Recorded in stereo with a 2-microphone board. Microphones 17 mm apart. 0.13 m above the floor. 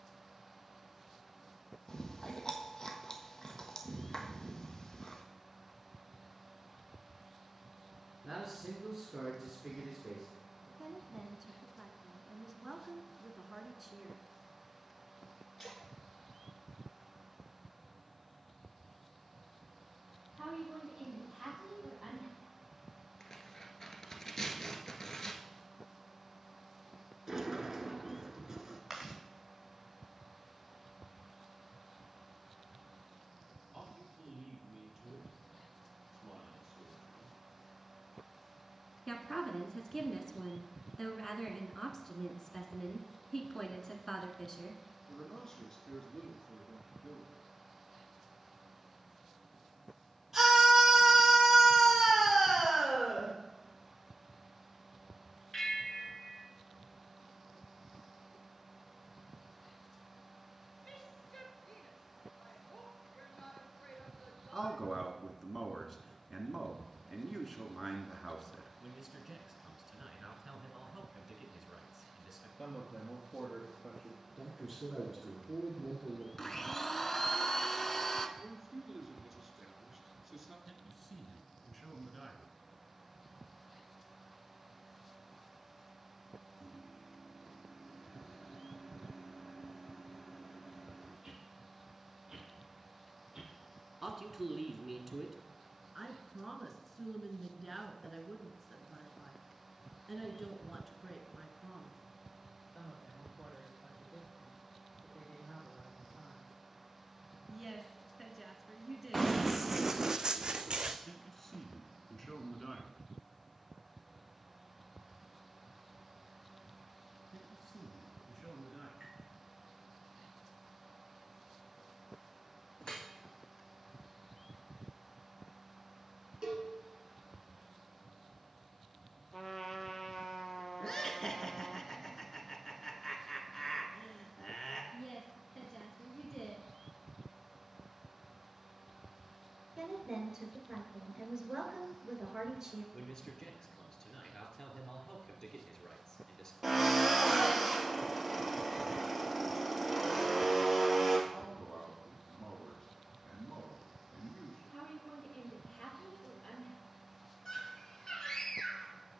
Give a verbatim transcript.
Now single scarred to Spaghetti's face. Kenneth then took the platform and was welcomed with a hearty cheer. How are you going to end it? Happily or unhappily? Ought you to leave me to it? Smiling sweetly. Now Providence has given us one, though rather an obstinate specimen. He pointed to Father Fisher. The rhinoceros cares little for adaptability. I'll go out with the mowers and mow, and you shall mind the house there. When Mister Jenks comes tonight, I'll tell him I'll help him to get his rights in this. Some of them were quarter country. Doctor said I was to avoid mental illness. When feudalism was established, society... Let me see him and show him the diary. Ought you to leave me to it? I promised Suleiman McDowell that I wouldn't, said Firefly. And I don't want to break my promise. Some of them were quarter country different, but they did not arrive in time. Yes, said Jasper, you did. Let me see him and show him the diary. Let me see him and show him the diary. Yes, said Jasper, you did. Kenneth then took the platform and was welcomed with a hearty cheer. When Mister Jenks comes tonight, I'll tell him I'll help him to get his rights in this. I'll go out with the mowers and mow, and you shall... How are you going to end it? Happily or unhappily?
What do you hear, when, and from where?
1.9 s chewing: 45° left (ahead or behind), 1.2 m
8.2 s a man speaking: 15° right (ahead or behind), 1.6 m
10.8 s a woman speaking: 5° right (ahead or behind), 1.1 m
15.6 s a splash: 20° left (ahead or behind), 2 m
20.4 s a woman speaking: 40° right (ahead or behind), 4 m
23.2 s tearing paper: 35° left (ahead or behind), 1.0 m
27.3 s a sliding door: 25° right (ahead or behind), 1.1 m
28.9 s chewing: 10° right (ahead or behind), 4 m
33.7 s a man speaking: 25° right (ahead or behind), 3.5 m
39.1 s a woman speaking: 25° left (ahead or behind), 1.1 m
45.1 s a man speaking: 45° left (ahead or behind), 1.4 m
50.3 s a scream: 25° right (ahead or behind), 4 m
55.5 s a bell: 35° left (ahead or behind), 1.1 m
60.9 s a woman speaking: 45° left (ahead or behind), 1.7 m
64.5 s a man speaking: 5° left (ahead or behind), 1.2 m
68.8 s a man speaking: 25° right (ahead or behind), 1.1 m
72.6 s a man speaking: 25° left (ahead or behind), 2.5 m
74.3 s a man speaking: 10° right (ahead or behind), 1.9 m
76.4 s a blender: 20° left (ahead or behind), 0.7 m
78.4 s a man speaking: 10° right (ahead or behind), 1.4 m
80.7 s a man speaking: centre (ahead or behind), 1.2 m
86.6 s a microwave: 50° right (ahead or behind), 4 m
91.2 s a whoosh: 45° right (ahead or behind), 3.5 m
94.0 s a man speaking: 10° right (ahead or behind), 1.1 m
96.0 s a woman speaking: 5° left (ahead or behind), 1.4 m
102.7 s a man speaking: 70° left (ahead or behind), 3 m
107.5 s a woman speaking: 5° right (ahead or behind), 1.3 m
109.1 s running footsteps: 5° left (ahead or behind), 0.8 m; by 111.0 s 85° right, 0.7 m
111.0 s a man speaking: 20° left (ahead or behind), 1.0 m
117.3 s a man speaking: 5° right (ahead or behind), 1.6 m
119.0 s tapping: 45° right (ahead or behind), 2 m
122.8 s dripping: 85° left, 2.5 m
126.4 s a cowbell: 45° right (ahead or behind), 3 m
129.3 s a trumpet: 25° left (ahead or behind), 0.5 m
130.8 s laughter: 35° left (ahead or behind), 1.5 m
134.9 s a woman speaking: 25° left (ahead or behind), 2 m
139.8 s a woman speaking: 35° right (ahead or behind), 1.7 m
142.9 s a man speaking: 45° left (ahead or behind), 1.8 m
146.6 s a drill: 10° right (ahead or behind), 2 m
151.3 s a man speaking: 40° left (ahead or behind), 1.7 m
154.7 s a woman speaking: 55° left (ahead or behind), 2.5 m
157.4 s a scream: 50° left (ahead or behind), 3 m